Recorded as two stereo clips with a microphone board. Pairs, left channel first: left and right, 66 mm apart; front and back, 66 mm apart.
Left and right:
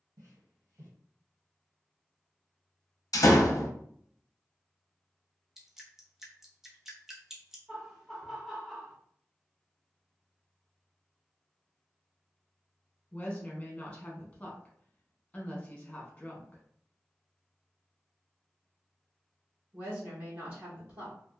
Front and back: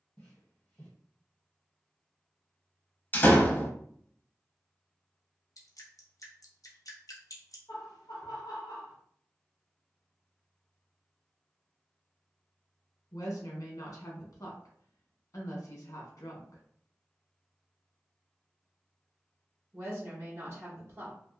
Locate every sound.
0.2 s footsteps: 75° right, 2.0 m
3.1 s a door slam: 60° left, 0.6 m
5.6 s dripping: 5° right, 0.6 m
7.7 s laughter: straight ahead, 0.8 m
13.1 s a woman speaking: 20° left, 0.9 m
19.7 s a woman speaking: 135° right, 1.3 m